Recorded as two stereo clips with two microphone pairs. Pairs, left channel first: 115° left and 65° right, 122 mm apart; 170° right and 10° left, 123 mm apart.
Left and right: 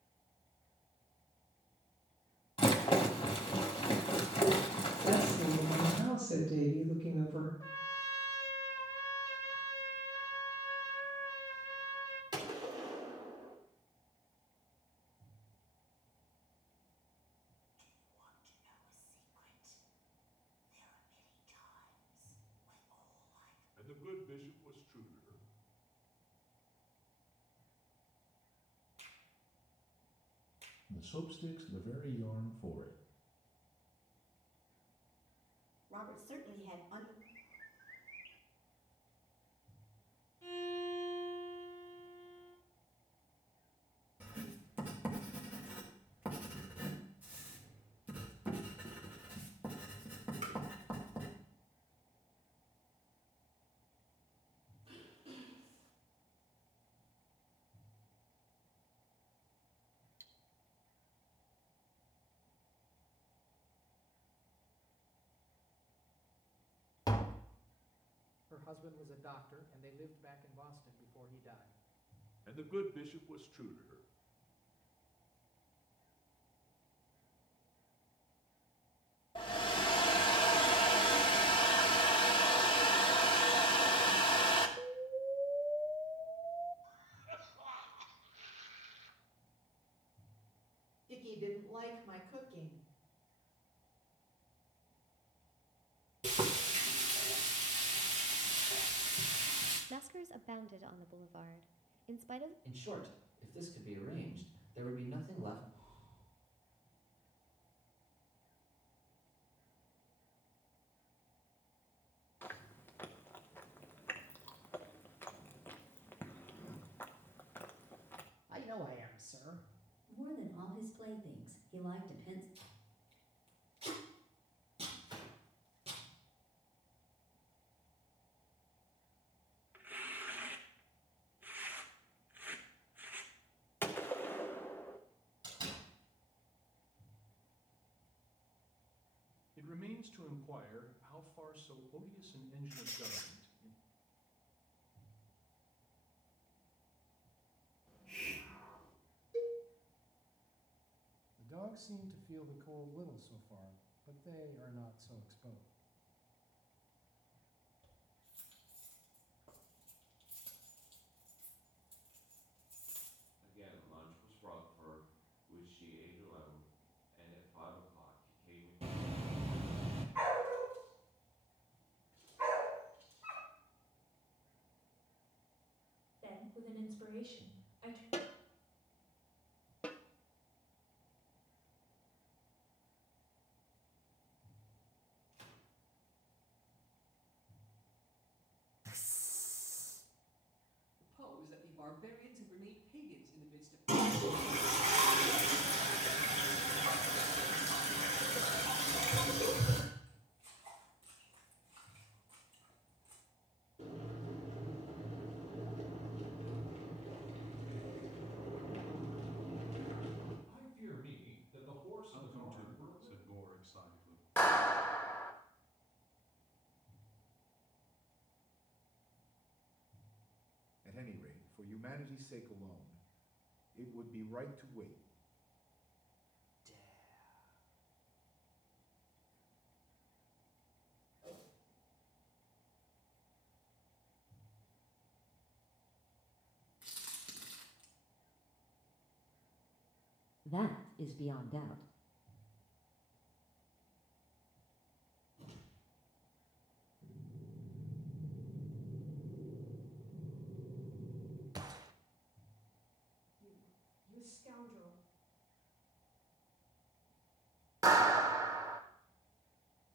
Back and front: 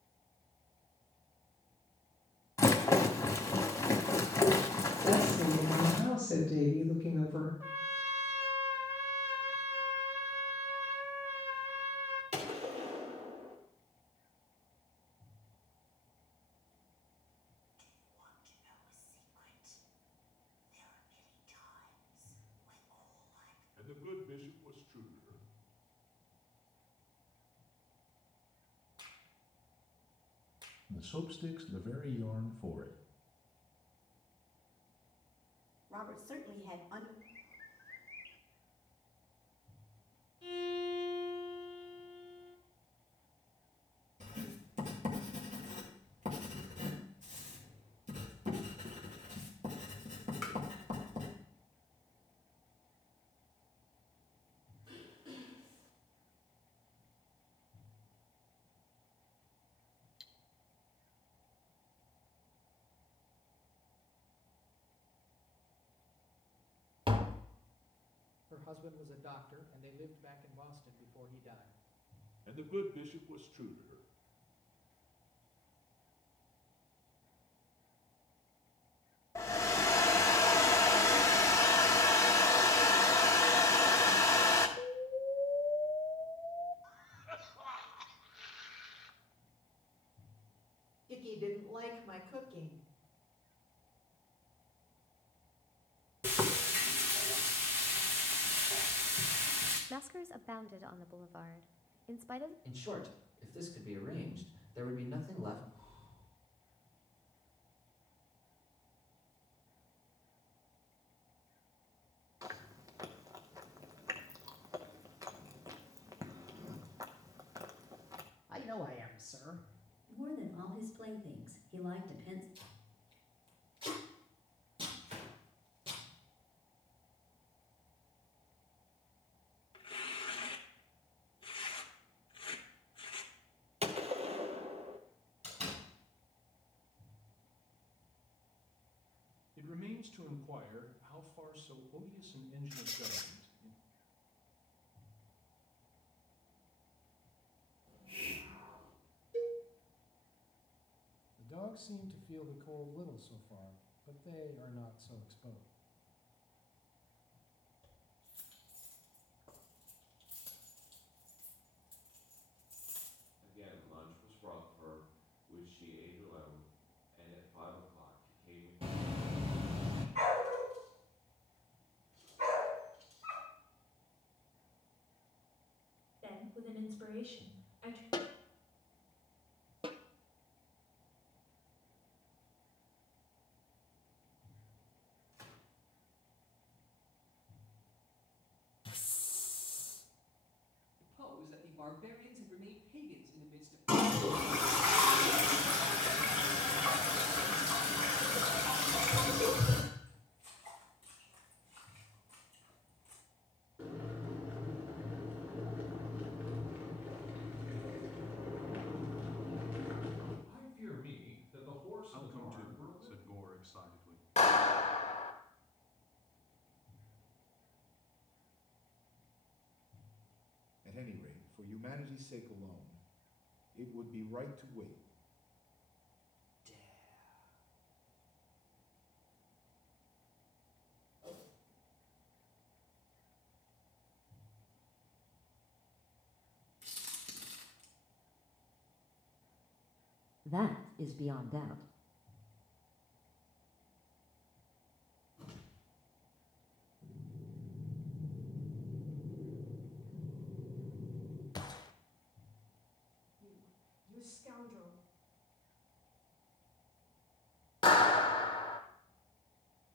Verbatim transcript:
That's the little one in the house, said Davy, looking over. The good bishop was true to her. The soap stick's the very yarn for it. Robert certainly had un... Her husband was a doctor, and they lived back in Boston before he died. And the good bishop was true to her. Dickie didn't like my cooking. Maskers abounded on the boulevard. In spite of... In short, if this could be arranged, there would be nothing left... I know I am, sir. More than all his playthings, he liked a pencil... It remains to inquire how far so odious an engine of government The dogs seem to feel the cold little so far, but they are not so exposed. Again, lunch was brought for her, which she ate alone, and at five o'clock came in. Then, with an inspiration, I turned. Pose that the barbarians have remained pagans in the midst of. At any rate, for humanity's sake alone, it would be right to wait. That is beyond doubt. Scoundrel.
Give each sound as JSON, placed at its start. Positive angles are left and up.
{"t": 2.6, "sound": "a rattle", "azimuth_deg": 135, "distance_m": 1.4}
{"t": 5.0, "sound": "a woman speaking", "azimuth_deg": -45, "distance_m": 3.0}
{"t": 7.6, "sound": "a trumpet", "azimuth_deg": 65, "distance_m": 1.3}
{"t": 12.3, "sound": "a gunshot", "azimuth_deg": -15, "distance_m": 2.5}
{"t": 17.8, "sound": "whispering", "azimuth_deg": -40, "distance_m": 6.5}
{"t": 23.8, "sound": "a man speaking", "azimuth_deg": 20, "distance_m": 3.5}
{"t": 29.0, "sound": "a crack", "azimuth_deg": -40, "distance_m": 1.4}
{"t": 30.9, "sound": "a man speaking", "azimuth_deg": 90, "distance_m": 1.4}
{"t": 35.9, "sound": "a woman speaking", "azimuth_deg": -50, "distance_m": 3.5}
{"t": 37.2, "sound": "a bird", "azimuth_deg": 150, "distance_m": 1.0}
{"t": 40.4, "sound": "a violin", "azimuth_deg": 50, "distance_m": 2.0}
{"t": 44.2, "sound": "writing", "azimuth_deg": 10, "distance_m": 2.5}
{"t": 50.4, "sound": "tapping", "azimuth_deg": -85, "distance_m": 1.4}
{"t": 54.9, "sound": "throat clearing", "azimuth_deg": -35, "distance_m": 2.0}
{"t": 60.2, "sound": "cutlery clinking", "azimuth_deg": -75, "distance_m": 0.7}
{"t": 67.1, "sound": "tapping", "azimuth_deg": 55, "distance_m": 0.8}
{"t": 68.5, "sound": "a man speaking", "azimuth_deg": 5, "distance_m": 1.8}
{"t": 72.5, "sound": "a man speaking", "azimuth_deg": 20, "distance_m": 1.4}
{"t": 79.3, "sound": "a hair dryer", "azimuth_deg": 135, "distance_m": 1.0}
{"t": 84.8, "sound": "an explosion", "azimuth_deg": -135, "distance_m": 0.9}
{"t": 86.8, "sound": "a cough", "azimuth_deg": -75, "distance_m": 1.5}
{"t": 91.1, "sound": "a woman speaking", "azimuth_deg": -30, "distance_m": 5.5}
{"t": 96.2, "sound": "frying", "azimuth_deg": -60, "distance_m": 1.9}
{"t": 99.9, "sound": "a woman speaking", "azimuth_deg": -60, "distance_m": 0.5}
{"t": 102.6, "sound": "a man speaking", "azimuth_deg": -50, "distance_m": 5.0}
{"t": 105.7, "sound": "breathing", "azimuth_deg": -50, "distance_m": 4.5}
{"t": 112.4, "sound": "chewing", "azimuth_deg": 50, "distance_m": 0.8}
{"t": 118.5, "sound": "a man speaking", "azimuth_deg": -70, "distance_m": 1.1}
{"t": 120.1, "sound": "a woman speaking", "azimuth_deg": -20, "distance_m": 5.0}
{"t": 122.5, "sound": "tape being pulled", "azimuth_deg": -30, "distance_m": 5.0}
{"t": 125.0, "sound": "a gunshot", "azimuth_deg": -15, "distance_m": 4.0}
{"t": 129.7, "sound": "tearing paper", "azimuth_deg": -135, "distance_m": 1.1}
{"t": 133.8, "sound": "a gunshot", "azimuth_deg": 40, "distance_m": 0.9}
{"t": 135.4, "sound": "a door slam", "azimuth_deg": -15, "distance_m": 6.5}
{"t": 139.6, "sound": "a man speaking", "azimuth_deg": 10, "distance_m": 2.0}
{"t": 142.7, "sound": "a squeak", "azimuth_deg": 50, "distance_m": 1.7}
{"t": 147.9, "sound": "a hiss", "azimuth_deg": 30, "distance_m": 1.2}
{"t": 149.3, "sound": "a cowbell", "azimuth_deg": -10, "distance_m": 5.5}
{"t": 151.4, "sound": "a man speaking", "azimuth_deg": -125, "distance_m": 1.6}
{"t": 157.8, "sound": "keys jangling", "azimuth_deg": -30, "distance_m": 3.0}
{"t": 163.4, "sound": "a man speaking", "azimuth_deg": -30, "distance_m": 3.0}
{"t": 168.8, "sound": "a bird", "azimuth_deg": -30, "distance_m": 1.6}
{"t": 170.2, "sound": "a dog barking", "azimuth_deg": 5, "distance_m": 4.0}
{"t": 176.2, "sound": "a woman speaking", "azimuth_deg": -20, "distance_m": 7.0}
{"t": 178.1, "sound": "a snare drum", "azimuth_deg": 135, "distance_m": 0.9}
{"t": 179.8, "sound": "a snare drum", "azimuth_deg": 35, "distance_m": 0.7}
{"t": 185.3, "sound": "a gunshot", "azimuth_deg": -55, "distance_m": 2.5}
{"t": 188.8, "sound": "a hiss", "azimuth_deg": -130, "distance_m": 0.8}
{"t": 191.0, "sound": "a man speaking", "azimuth_deg": -10, "distance_m": 3.0}
{"t": 193.9, "sound": "a toilet flushing", "azimuth_deg": -65, "distance_m": 4.0}
{"t": 200.1, "sound": "footsteps", "azimuth_deg": -35, "distance_m": 6.0}
{"t": 203.8, "sound": "boiling", "azimuth_deg": -65, "distance_m": 4.5}
{"t": 210.5, "sound": "a man speaking", "azimuth_deg": -60, "distance_m": 5.0}
{"t": 212.1, "sound": "a man speaking", "azimuth_deg": -70, "distance_m": 3.5}
{"t": 214.4, "sound": "a clap", "azimuth_deg": -170, "distance_m": 1.5}
{"t": 220.8, "sound": "a man speaking", "azimuth_deg": 10, "distance_m": 1.9}
{"t": 226.7, "sound": "whispering", "azimuth_deg": -5, "distance_m": 1.8}
{"t": 231.2, "sound": "a whoosh", "azimuth_deg": -30, "distance_m": 2.5}
{"t": 236.8, "sound": "a crack", "azimuth_deg": 15, "distance_m": 3.0}
{"t": 240.4, "sound": "a woman speaking", "azimuth_deg": 75, "distance_m": 0.7}
{"t": 245.4, "sound": "a whoosh", "azimuth_deg": -70, "distance_m": 4.0}
{"t": 247.0, "sound": "breathing", "azimuth_deg": -45, "distance_m": 2.0}
{"t": 251.6, "sound": "a gunshot", "azimuth_deg": -120, "distance_m": 0.6}
{"t": 253.4, "sound": "a woman speaking", "azimuth_deg": -40, "distance_m": 6.0}
{"t": 257.8, "sound": "a clap", "azimuth_deg": -125, "distance_m": 1.4}